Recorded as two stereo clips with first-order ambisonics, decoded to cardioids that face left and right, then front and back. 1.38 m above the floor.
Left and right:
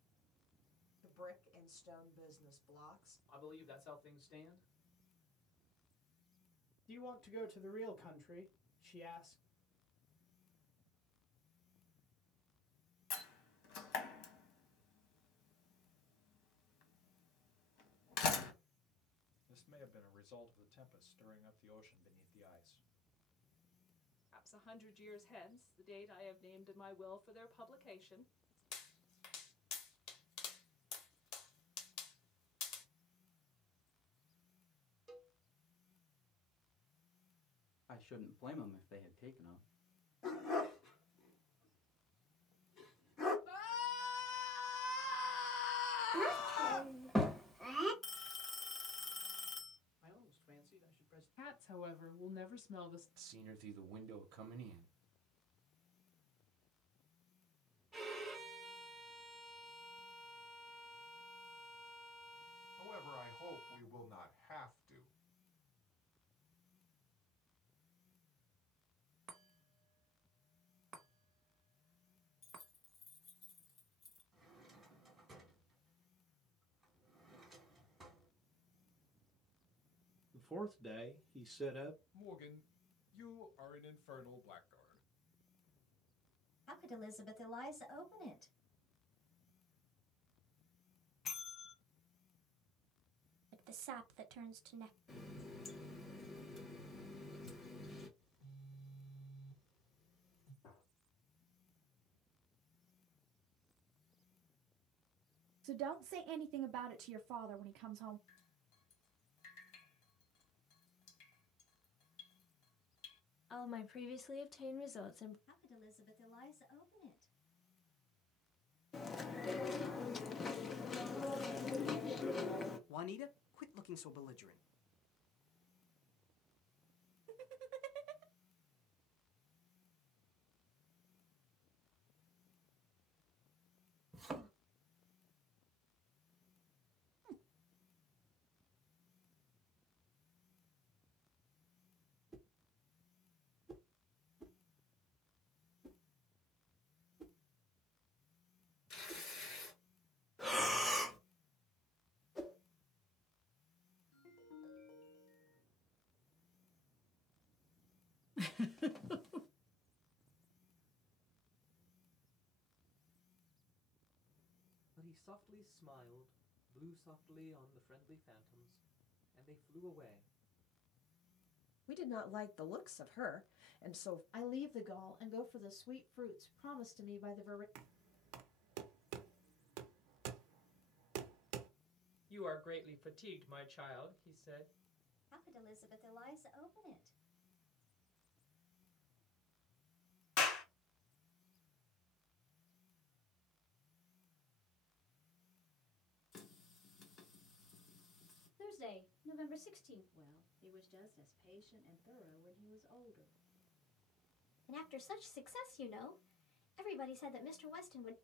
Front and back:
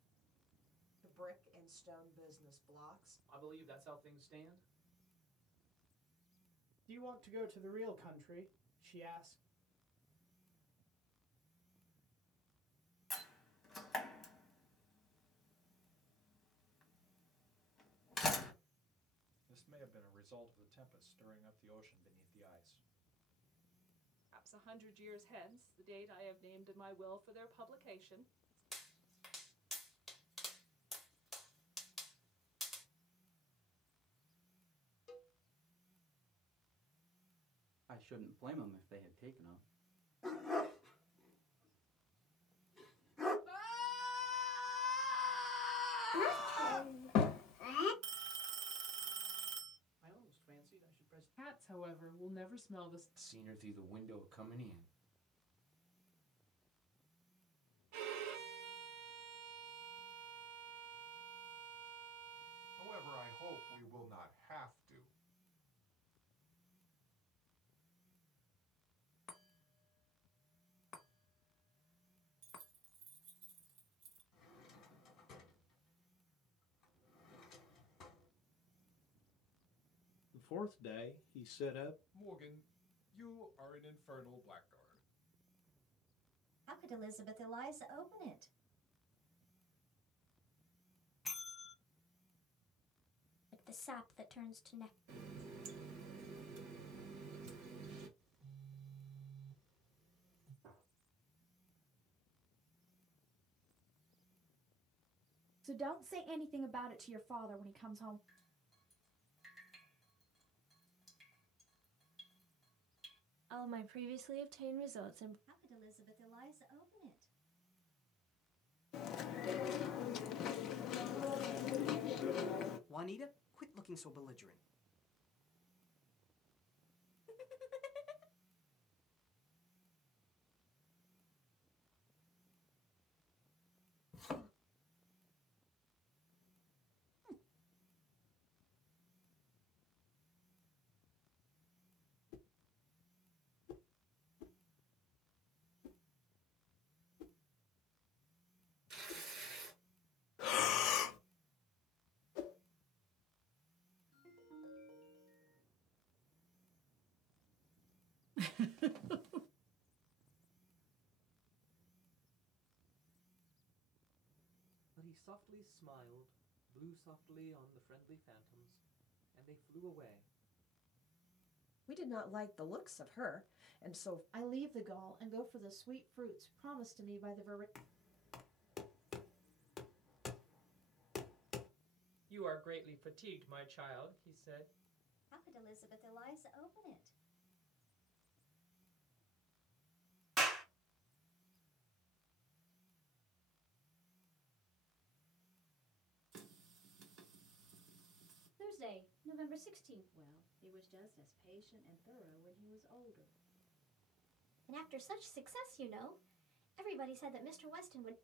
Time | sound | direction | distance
1.0 | a woman speaking | 110° left | 2.5 m
3.3 | a man speaking | 130° left | 1.9 m
6.9 | a man speaking | 150° left | 2 m
13.1 | a door slam | 75° left | 1.1 m
19.5 | a man speaking | 125° left | 1.1 m
24.3 | a woman speaking | 155° left | 1.1 m
28.7 | a pop | 90° left | 1.2 m
35.1 | a cowbell | 15° right | 0.5 m
37.9 | a man speaking | 135° left | 1.0 m
40.2 | a dog barking | 90° left | 1.0 m
43.5 | a shout | 95° left | 1.0 m
46.1 | a child speaking | 5° left | 1.0 m
48.0 | a phone ringing | 160° left | 0.8 m
50.0 | a man speaking | 130° left | 2 m
51.4 | a woman speaking | 90° left | 1.2 m
53.2 | a man speaking | 120° right | 0.7 m
57.9 | a violin | 175° right | 0.7 m
62.8 | a man speaking | 145° left | 2 m
69.3 | a chime | 45° right | 0.8 m
72.4 | keys jangling | 145° left | 1.4 m
74.3 | a drawer | 15° right | 1.3 m
80.3 | a man speaking | 5° right | 0.6 m
82.1 | a man speaking | 70° left | 0.9 m
86.7 | a woman speaking | 150° left | 1.6 m
91.2 | a bell | 80° left | 0.5 m
93.5 | a woman speaking | 70° right | 0.8 m
95.1 | a running tap | 160° left | 1.2 m
98.2 | a phone buzzing | 110° left | 2 m
100.6 | a gunshot | 120° left | 1.9 m
105.6 | a woman speaking | 110° right | 0.5 m
108.3 | dripping | 100° left | 1.4 m
113.5 | a woman speaking | 155° left | 0.7 m
115.5 | a woman speaking | 150° left | 2.5 m
118.9 | chewing | 30° left | 0.5 m
122.9 | a man speaking | 70° left | 0.6 m
127.3 | laughter | 65° right | 0.7 m
134.1 | a thud | 30° right | 0.7 m
137.2 | a cat meowing | 105° right | 0.6 m
142.3 | a whoosh | 10° right | 0.6 m
148.9 | tearing paper | 135° left | 2.5 m
150.4 | breathing | 5° left | 0.5 m
152.3 | a whoosh | 10° left | 0.6 m
154.1 | a ringtone | 100° left | 1.7 m
158.4 | a giggle | 170° left | 0.5 m
165.0 | a man speaking | 170° left | 0.7 m
171.9 | a woman speaking | 70° left | 0.5 m
174.3 | a woman speaking | 125° left | 0.8 m
177.8 | knocking | 75° right | 0.6 m
182.3 | a woman speaking | 150° left | 1.3 m
185.3 | a woman speaking | 25° left | 0.9 m
190.4 | a clap | 115° left | 1.3 m
196.3 | a running tap | 145° left | 1.0 m
198.6 | a woman speaking | 125° left | 1.6 m
200.1 | a woman speaking | 130° left | 2 m
204.7 | a woman speaking | 145° left | 1.8 m